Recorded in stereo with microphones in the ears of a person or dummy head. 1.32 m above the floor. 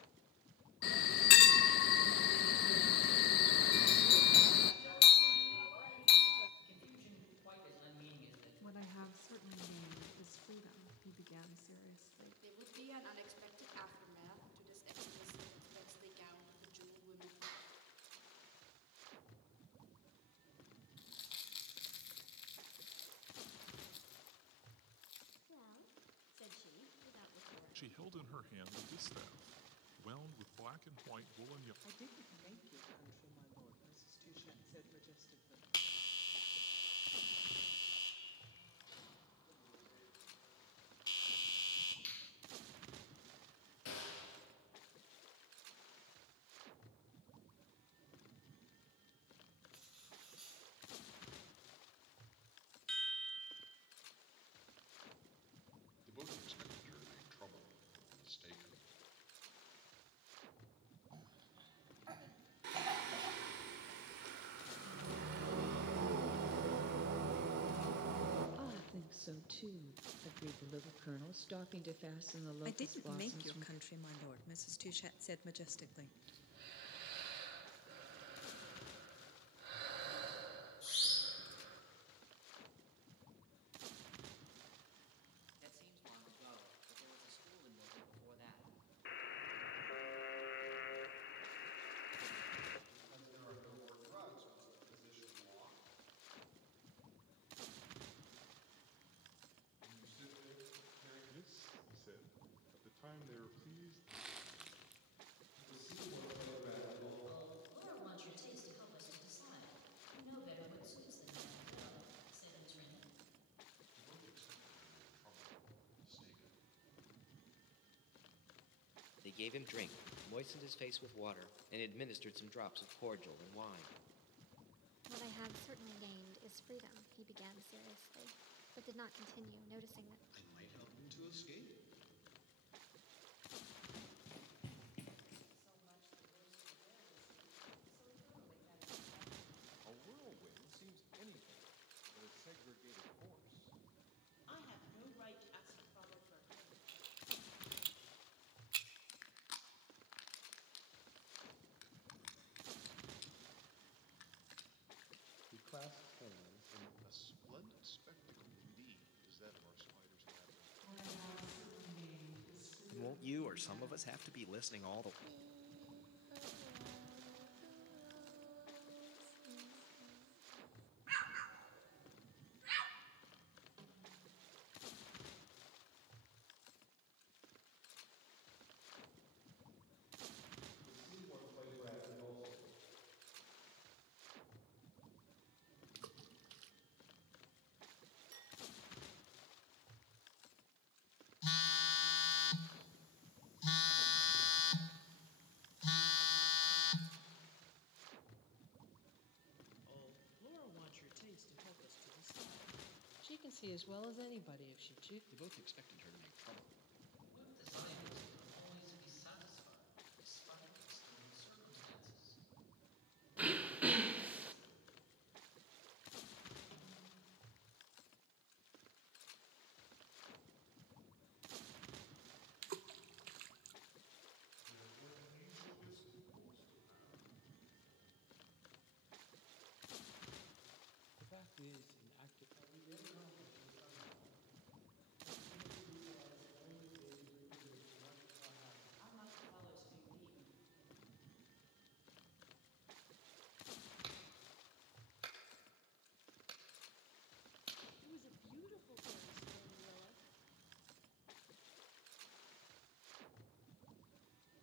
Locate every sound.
0.8 s a bell: 50° left (ahead or behind), 0.7 m
3.7 s a bell: 30° left (ahead or behind), 0.6 m
6.6 s a man speaking: 45° left (ahead or behind), 6 m
8.6 s a woman speaking: 75° left (ahead or behind), 1.1 m
12.4 s a woman speaking: 80° right, 3 m
17.4 s a clap: 70° right (ahead or behind), 3 m
21.0 s crumpling: 25° left (ahead or behind), 1.4 m
25.5 s a woman speaking: 70° left (ahead or behind), 1.3 m
27.8 s a man speaking: 80° right, 0.5 m
31.8 s a woman speaking: 15° left (ahead or behind), 2.5 m
35.7 s a bell: 20° left (ahead or behind), 1.3 m
42.0 s a finger snap: 10° left (ahead or behind), 1.3 m
43.9 s a gunshot: 75° left (ahead or behind), 4.5 m
49.7 s cutlery clinking: 5° right (ahead or behind), 9.5 m
52.9 s a chime: 5° left (ahead or behind), 0.9 m
56.1 s a man speaking: centre (ahead or behind), 3 m
61.1 s a cough: 20° right (ahead or behind), 0.9 m
62.6 s singing: 55° right (ahead or behind), 1.9 m
68.6 s a woman speaking: 10° right (ahead or behind), 0.7 m
72.7 s a woman speaking: 45° left (ahead or behind), 0.6 m
76.2 s breathing: 55° right (ahead or behind), 3 m
80.8 s a siren: 40° left (ahead or behind), 9.5 m
85.6 s a man speaking: 50° right (ahead or behind), 2.5 m
89.0 s a buzzer: 50° left (ahead or behind), 0.7 m
92.9 s a man speaking: 35° right (ahead or behind), 7 m
99.8 s a man speaking: 25° right (ahead or behind), 7.5 m
101.3 s a man speaking: 10° right (ahead or behind), 1.1 m
104.1 s crumpling: centre (ahead or behind), 1.2 m
105.6 s a man speaking: 60° left (ahead or behind), 6.5 m
107.3 s a woman speaking: 85° left, 7 m
114.0 s a man speaking: 5° left (ahead or behind), 7 m
119.2 s a man speaking: 40° left (ahead or behind), 0.8 m
125.1 s a woman speaking: 20° right (ahead or behind), 0.8 m
130.3 s a man speaking: 65° left (ahead or behind), 3 m
133.9 s running footsteps: 5° left (ahead or behind), 2.5 m; by 135.4 s 50° left (ahead or behind), 1.9 m
135.5 s a woman speaking: centre (ahead or behind), 8.5 m
139.8 s a man speaking: 20° right (ahead or behind), 1.4 m
144.5 s a woman speaking: 35° left (ahead or behind), 3 m
146.9 s a camera shutter: 25° right (ahead or behind), 0.7 m
149.1 s crushing: 60° left (ahead or behind), 1.4 m
155.5 s a man speaking: 20° left (ahead or behind), 1.3 m
157.0 s a man speaking: 25° right (ahead or behind), 1.3 m
160.8 s a woman speaking: 5° right (ahead or behind), 9 m
162.9 s a man speaking: 45° left (ahead or behind), 0.5 m
165.2 s singing: 50° right (ahead or behind), 0.7 m
171.1 s an explosion: 45° right (ahead or behind), 1.2 m
173.8 s a snare drum: 20° right (ahead or behind), 3 m
180.8 s a man speaking: 20° left (ahead or behind), 6.5 m
185.9 s a splash: 80° right, 0.9 m
188.3 s a clink: 20° right (ahead or behind), 2.5 m
191.4 s a phone buzzing: 60° left (ahead or behind), 0.7 m
199.9 s a woman speaking: 45° left (ahead or behind), 1.5 m
203.2 s a woman speaking: 30° left (ahead or behind), 0.8 m
205.3 s a man speaking: 40° left (ahead or behind), 0.9 m
207.2 s a man speaking: 75° left (ahead or behind), 7 m
213.4 s throat clearing: 10° right (ahead or behind), 0.8 m
216.7 s a snare drum: 35° left (ahead or behind), 2.5 m
222.6 s a splash: 45° right (ahead or behind), 0.7 m
224.6 s a man speaking: 90° left, 7.5 m
231.2 s a man speaking: 30° left (ahead or behind), 1.1 m
232.6 s a man speaking: 15° left (ahead or behind), 8.5 m
239.0 s a woman speaking: 10° left (ahead or behind), 10 m
244.0 s a clap: 30° right (ahead or behind), 2.5 m
248.0 s a woman speaking: 30° left (ahead or behind), 1.0 m